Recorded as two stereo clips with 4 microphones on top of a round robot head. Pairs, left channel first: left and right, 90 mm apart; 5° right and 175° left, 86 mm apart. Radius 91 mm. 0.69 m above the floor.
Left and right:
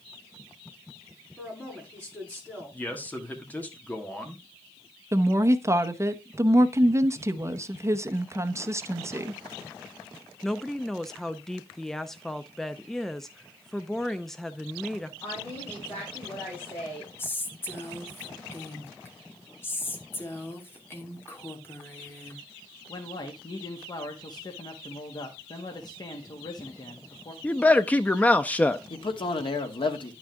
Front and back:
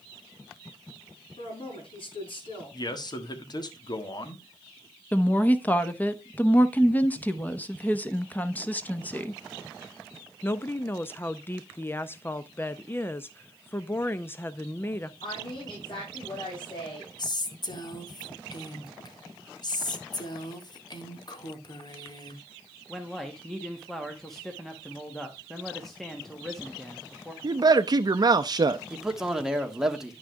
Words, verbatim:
For a moment he stood still. Yes, said the hypnotist. Go on. The more he thought of it, the more convinced he was of his inconsistency. Nobody knows how deep the asphalt bed is, for borings have been made. A- I mean exactly what I say. Stealth Incorporated. Stealth Incorporated. When light, knead in flour till stiff enough to mold up, then let it stand till risen again. Before... You'd better keep your mouth shut. He puts on an air of levity.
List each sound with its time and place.
1.4 s a woman speaking: 10° left, 8.5 m
2.7 s a man speaking: 20° left, 1.7 m
5.1 s a woman speaking: 65° right, 1.0 m
10.4 s a woman speaking: 10° left, 0.6 m
15.2 s a woman speaking: 25° left, 5.5 m
17.2 s a woman speaking: 25° left, 2.0 m
22.9 s a man speaking: 80° left, 1.5 m
27.4 s a man speaking: 160° left, 0.6 m
28.9 s a man speaking: 90° left, 1.8 m